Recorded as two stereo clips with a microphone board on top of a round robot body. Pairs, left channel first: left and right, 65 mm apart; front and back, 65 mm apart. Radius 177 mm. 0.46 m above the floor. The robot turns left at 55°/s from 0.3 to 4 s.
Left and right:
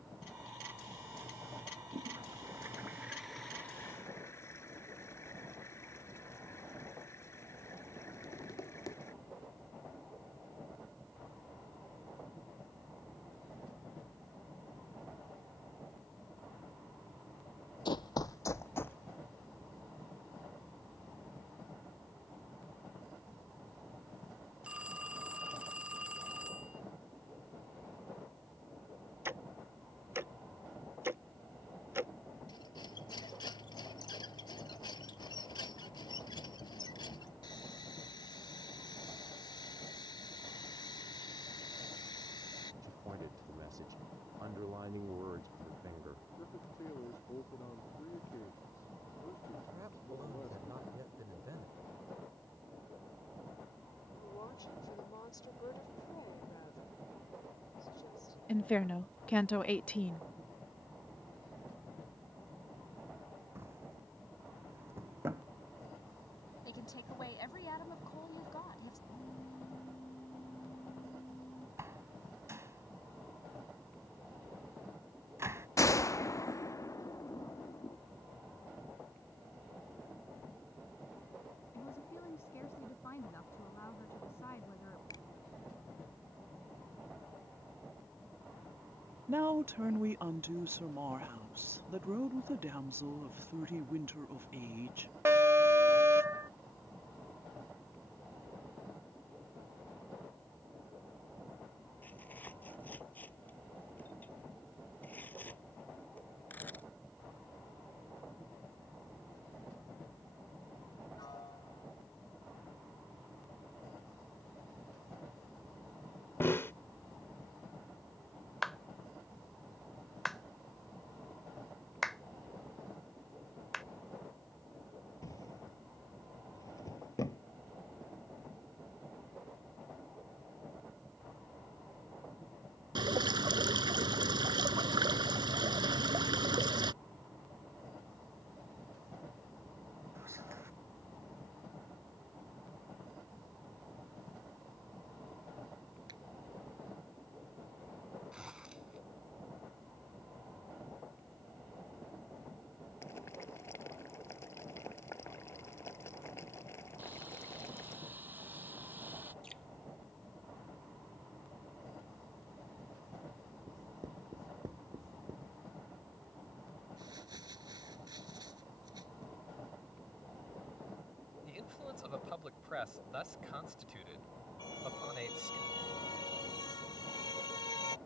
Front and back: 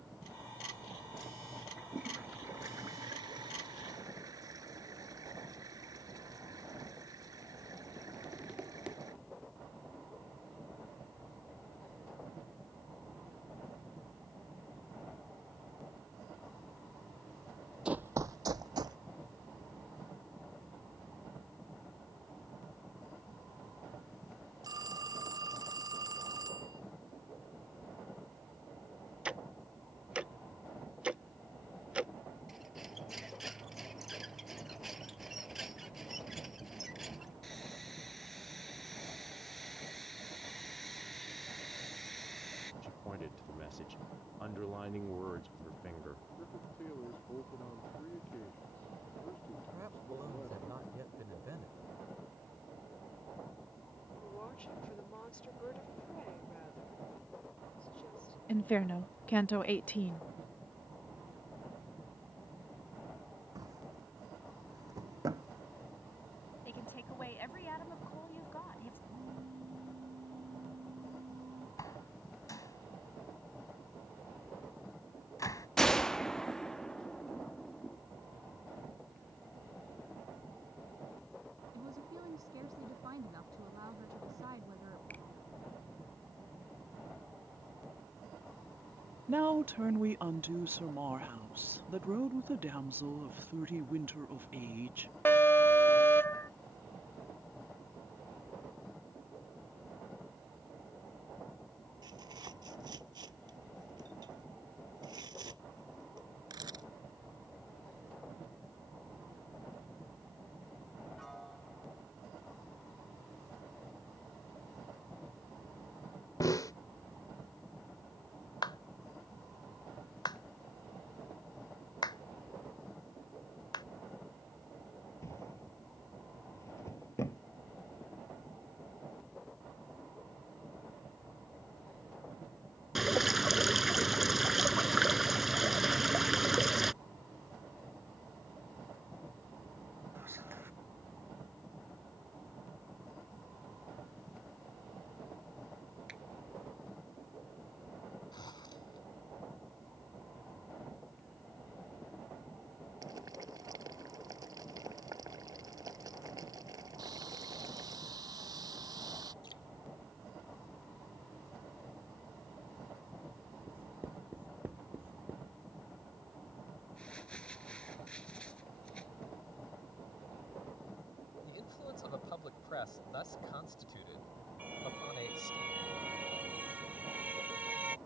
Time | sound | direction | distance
1.8 | a toilet flushing | 90° right | ?
8.1 | tapping | 110° left | ?
17.9 | running footsteps | 100° left | ?
24.6 | a phone ringing | 160° right | ?
29.2 | ticking | 115° right | ?
32.5 | cutlery clinking | 95° left | ?
37.4 | sawing | 90° left | ?
42.8 | a man speaking | 90° right | ?
46.4 | a man speaking | 65° left | ?
49.7 | a man speaking | 130° right | ?
54.1 | a woman speaking | 75° left | ?
58.5 | a woman speaking | 40° left | ?
63.5 | a drawer | 145° right | ?
66.7 | a woman speaking | 60° left | ?
69.1 | a phone buzzing | 160° left | ?
71.8 | a door slam | 40° right | ?
75.8 | a gunshot | 80° left | ?
81.7 | a woman speaking | 145° left | ?
85.1 | a finger snap | 70° left | ?
89.3 | a woman speaking | 130° right | ?
95.2 | an alarm | 50° right | ?
102.0 | tearing paper | 160° left | ?
106.5 | a camera shutter | 155° left | ?
111.2 | a piano | 85° left | ?
116.4 | a snare drum | 35° left | ?
118.6 | a clap | 5° left | ?
125.2 | a drawer | 50° left | ?
132.9 | dripping | 95° right | ?
140.2 | whispering | 130° right | ?
146.1 | a finger snap | 100° right | ?
148.3 | a zipper | 10° right | ?
153.0 | boiling | 145° left | ?
157.0 | sawing | 155° right | ?
159.4 | dripping | 15° left | ?
163.7 | writing | 115° right | ?
167.0 | crumpling | 75° right | ?
171.4 | a man speaking | 10° right | ?
174.6 | a car horn | 110° left | ?